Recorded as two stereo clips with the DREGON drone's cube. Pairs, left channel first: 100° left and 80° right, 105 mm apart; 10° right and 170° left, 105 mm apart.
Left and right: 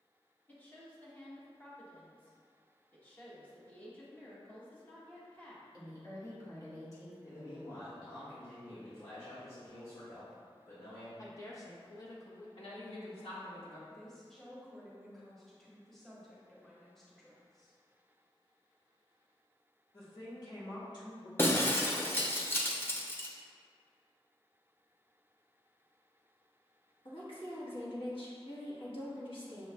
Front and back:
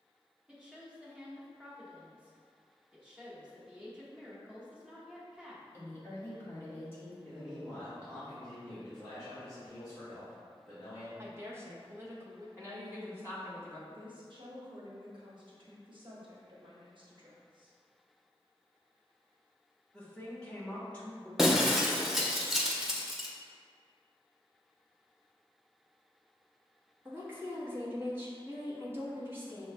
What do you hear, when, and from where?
0.5 s a woman speaking: 110° left, 0.9 m
5.7 s a woman speaking: 50° left, 1.3 m
7.2 s a man speaking: 80° left, 1.6 m
11.2 s a woman speaking: 120° left, 0.6 m
12.6 s a woman speaking: 105° left, 1.6 m
13.9 s a woman speaking: 175° right, 1.0 m
19.9 s a woman speaking: 65° left, 1.2 m
21.4 s breaking glass: 90° left, 0.5 m
27.1 s a woman speaking: 105° left, 1.2 m